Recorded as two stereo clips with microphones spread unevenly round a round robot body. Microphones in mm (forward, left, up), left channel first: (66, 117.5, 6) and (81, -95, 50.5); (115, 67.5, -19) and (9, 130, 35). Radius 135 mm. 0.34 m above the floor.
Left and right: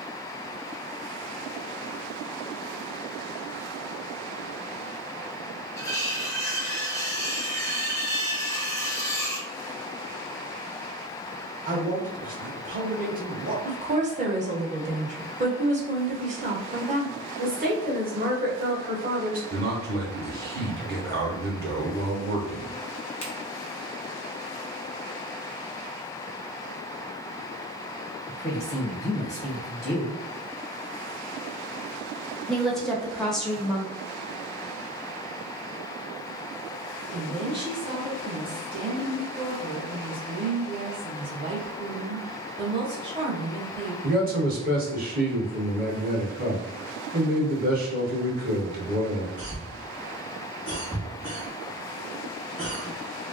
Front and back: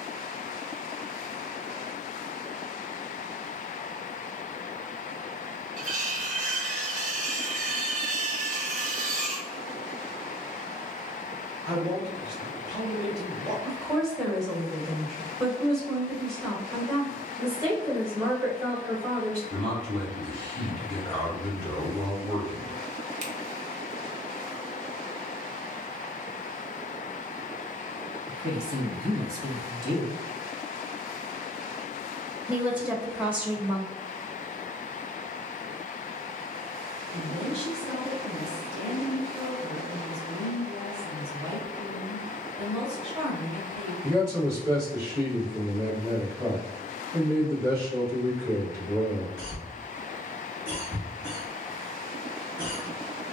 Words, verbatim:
I wanted us to tolerate what? Of course there is a little danger, but who is going to be stopped from that? Mistaken as Margaret felt her father's... Do not let the heat get out of the dough while working. Pretty soon you know what you can do. And he lifted up the prostrate monk. And then she saw the prince standing before her in his green dress and his white robe, the most charming of babies. We got some asbestos sheeting from the magnetic hut and made the best shelter we could to boil out.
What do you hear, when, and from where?
5.8 s cutlery clinking: 140° left, 0.6 m
11.7 s a man speaking: 75° right, 1.3 m
13.7 s a woman speaking: 45° right, 1.0 m
17.4 s a woman speaking: 125° right, 1.0 m
19.5 s a man speaking: 75° right, 1.3 m
23.2 s a finger snap: 115° left, 0.9 m
28.3 s a woman speaking: 145° left, 1.2 m
32.5 s a woman speaking: 30° left, 0.9 m
37.1 s a woman speaking: 155° right, 1.2 m
44.0 s a man speaking: 115° right, 1.0 m
49.4 s a cough: 175° left, 1.6 m